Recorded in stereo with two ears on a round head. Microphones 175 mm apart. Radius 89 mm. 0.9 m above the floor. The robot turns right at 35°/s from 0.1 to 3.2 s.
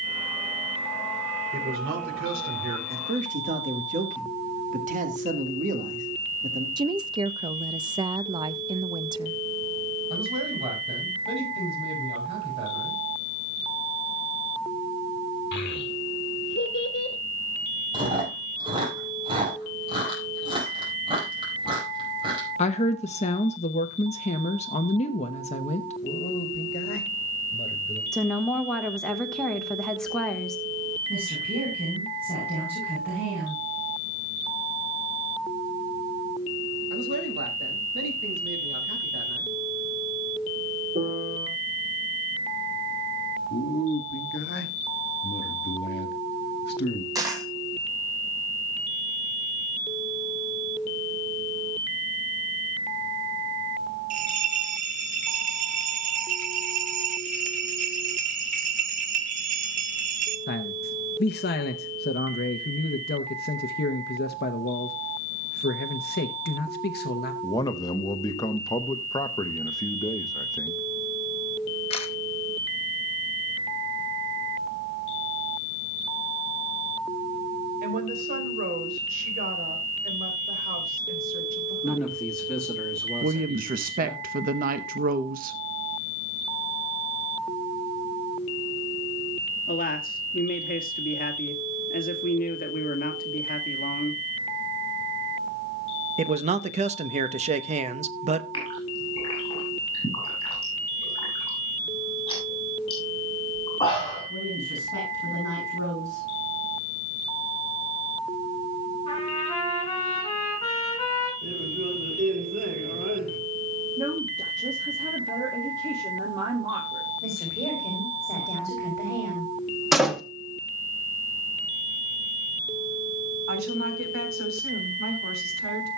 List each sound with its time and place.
1.5 s a man speaking: 130° right, 3.5 m; by 2.8 s 85° right, 3.5 m
2.9 s a man speaking: 35° right (ahead or behind), 1.4 m; by 6.7 s 40° right (ahead or behind), 1.4 m
6.8 s a woman speaking: 25° right (ahead or behind), 0.6 m
10.1 s a man speaking: 30° right (ahead or behind), 7 m
15.5 s a child speaking: 60° left (ahead or behind), 1.6 m
17.9 s chewing: 25° right (ahead or behind), 5 m
22.6 s a woman speaking: 35° left (ahead or behind), 0.7 m
26.0 s a man speaking: 40° left (ahead or behind), 1.5 m
28.1 s a woman speaking: centre (ahead or behind), 1.1 m
31.1 s a woman speaking: 10° right (ahead or behind), 7.5 m
36.9 s a man speaking: 60° right (ahead or behind), 5 m
41.0 s a piano: 45° right (ahead or behind), 4 m
43.5 s a man speaking: 55° left (ahead or behind), 1.4 m
47.1 s a dropped coin: 20° right (ahead or behind), 2 m
54.1 s a bell: 40° right (ahead or behind), 0.7 m
60.5 s a man speaking: 55° left (ahead or behind), 0.7 m
67.4 s a man speaking: 20° left (ahead or behind), 0.7 m
71.9 s a camera shutter: 30° left (ahead or behind), 0.9 m
77.8 s a woman speaking: 50° right (ahead or behind), 3 m
81.8 s a man speaking: 5° left (ahead or behind), 1.5 m
83.2 s a woman speaking: 45° right (ahead or behind), 0.7 m
89.7 s a man speaking: 50° left (ahead or behind), 1.5 m
96.2 s a man speaking: 35° right (ahead or behind), 0.7 m
98.5 s a gasp: 25° left (ahead or behind), 7.5 m
104.3 s a woman speaking: 15° right (ahead or behind), 7.5 m
109.1 s a trumpet: 25° left (ahead or behind), 9.5 m
111.4 s a man speaking: 45° right (ahead or behind), 3 m
114.0 s a woman speaking: 20° right (ahead or behind), 1.7 m
117.2 s a woman speaking: 20° left (ahead or behind), 4 m
119.9 s a door slam: centre (ahead or behind), 0.8 m
123.5 s a woman speaking: 80° right, 3.5 m